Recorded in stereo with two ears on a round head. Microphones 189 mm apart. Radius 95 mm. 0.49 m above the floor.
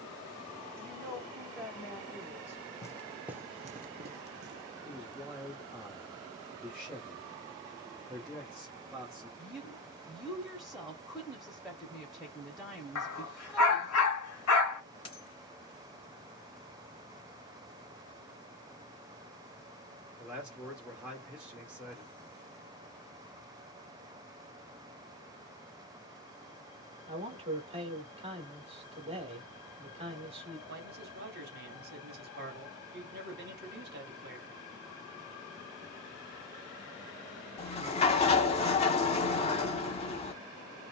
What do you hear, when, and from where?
0.8 s a woman speaking: 5° left (ahead or behind), 1.1 m; by 2.7 s 10° right (ahead or behind), 1.4 m
2.8 s footsteps: 15° left (ahead or behind), 0.7 m; by 4.6 s 55° right (ahead or behind), 0.9 m
4.8 s a man speaking: centre (ahead or behind), 0.9 m
9.4 s a woman speaking: centre (ahead or behind), 0.9 m
12.9 s a dog barking: 80° left, 1.4 m
15.1 s a dropped coin: 25° left (ahead or behind), 1.0 m
20.2 s a man speaking: 5° right (ahead or behind), 1.4 m
27.1 s a man speaking: 30° right (ahead or behind), 1.5 m
30.7 s a man speaking: 50° right (ahead or behind), 1.3 m
37.6 s a sliding door: 30° left (ahead or behind), 0.6 m